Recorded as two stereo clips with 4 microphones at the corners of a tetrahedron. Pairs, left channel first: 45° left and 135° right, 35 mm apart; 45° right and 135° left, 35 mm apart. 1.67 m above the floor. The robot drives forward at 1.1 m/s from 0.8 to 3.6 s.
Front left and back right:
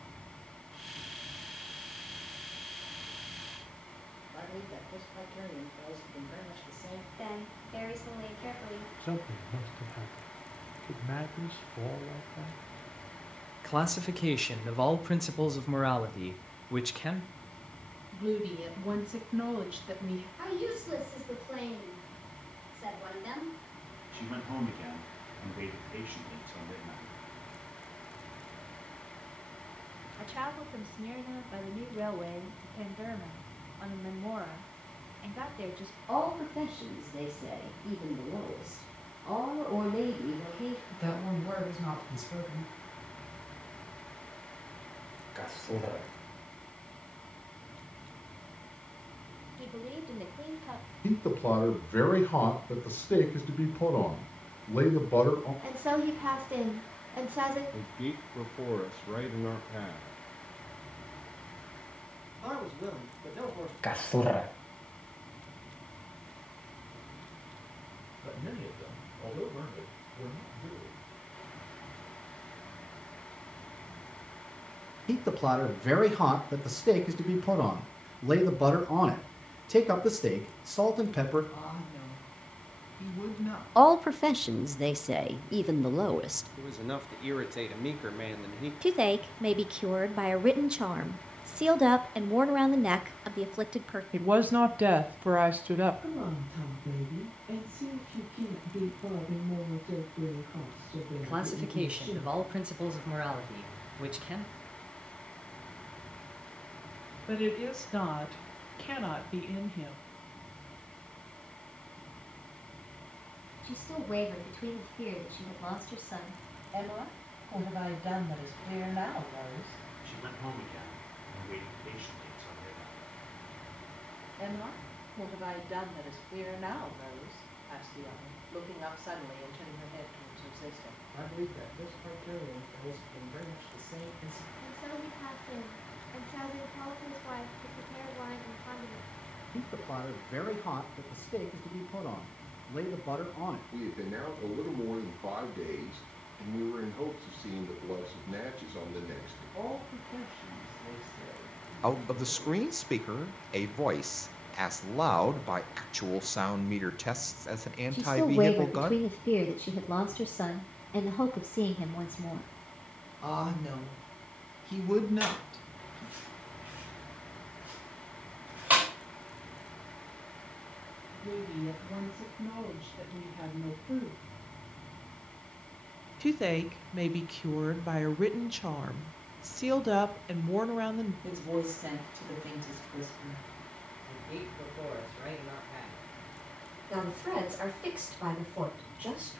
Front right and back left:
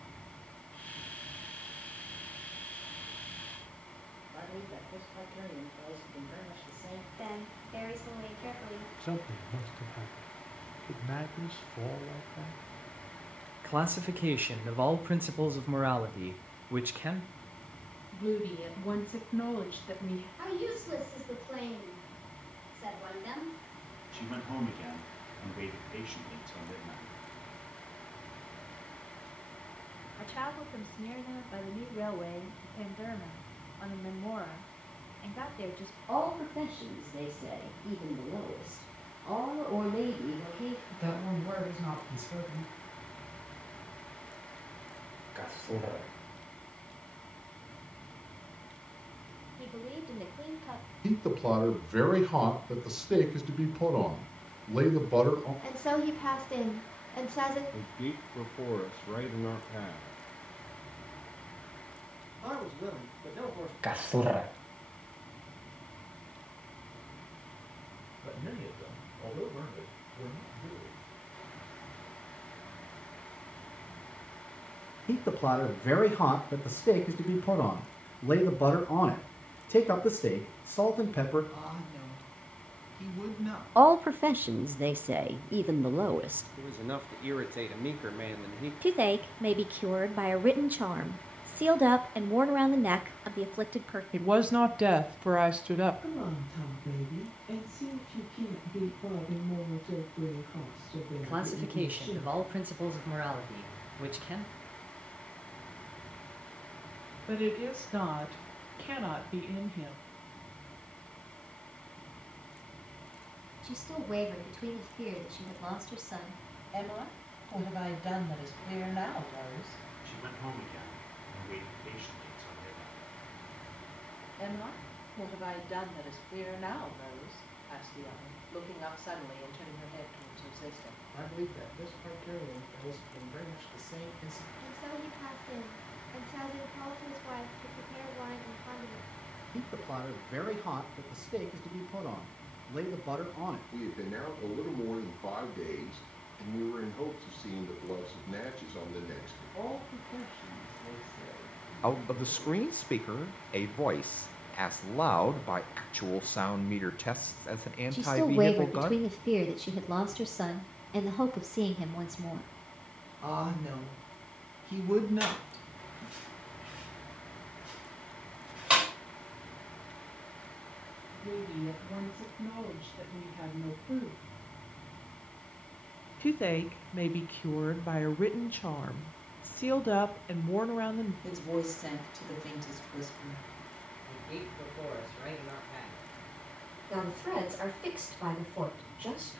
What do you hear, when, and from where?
4.3 s a man speaking: 115° left, 3.5 m
7.2 s a woman speaking: 125° left, 4.5 m
9.0 s a man speaking: 5° left, 1.1 m
13.6 s a man speaking: 130° left, 1.0 m
18.1 s a woman speaking: 80° right, 2.5 m
20.4 s a woman speaking: 160° left, 7 m
24.1 s a man speaking: 165° right, 2.5 m
30.2 s a woman speaking: 85° right, 1.8 m
36.1 s a woman speaking: 160° left, 3 m
40.9 s a woman speaking: 135° left, 7 m
45.4 s a man speaking: 130° left, 3 m
49.6 s a woman speaking: straight behind, 1.7 m
51.0 s a man speaking: 60° left, 1.6 m
55.6 s a woman speaking: 105° right, 1.9 m
57.7 s a man speaking: 30° right, 0.9 m
62.4 s a man speaking: 160° left, 4 m
63.8 s a man speaking: 95° left, 1.6 m
68.2 s a man speaking: 155° left, 7 m
75.1 s a man speaking: 50° right, 1.1 m
81.5 s a woman speaking: 65° left, 2.5 m
83.8 s a woman speaking: 145° left, 0.6 m
86.6 s a man speaking: 150° left, 0.9 m
88.8 s a woman speaking: 165° left, 0.6 m
94.1 s a woman speaking: 175° right, 0.9 m
96.0 s a woman speaking: 130° right, 4.5 m
101.2 s a man speaking: 165° left, 1.5 m
107.3 s a woman speaking: 115° left, 1.7 m
113.6 s a woman speaking: 75° left, 3 m
116.7 s a woman speaking: 140° right, 8.5 m
120.0 s a man speaking: 175° left, 5.5 m
124.4 s a woman speaking: 100° right, 4 m
131.1 s a man speaking: 130° right, 5 m
134.6 s a woman speaking: 90° left, 2.5 m
139.5 s a man speaking: 70° left, 1.2 m
143.7 s a man speaking: 110° right, 3 m
149.5 s a woman speaking: 85° right, 2.5 m
151.8 s a man speaking: 40° right, 0.7 m
157.9 s a woman speaking: 50° left, 0.9 m
163.2 s a woman speaking: 130° left, 2.5 m
165.2 s a squeak: 170° right, 5 m
171.1 s a woman speaking: 145° left, 3.5 m
176.2 s a woman speaking: 50° right, 0.7 m
181.2 s a woman speaking: 130° right, 3.5 m
184.1 s a man speaking: 160° right, 6.5 m
186.9 s a woman speaking: 175° left, 7.5 m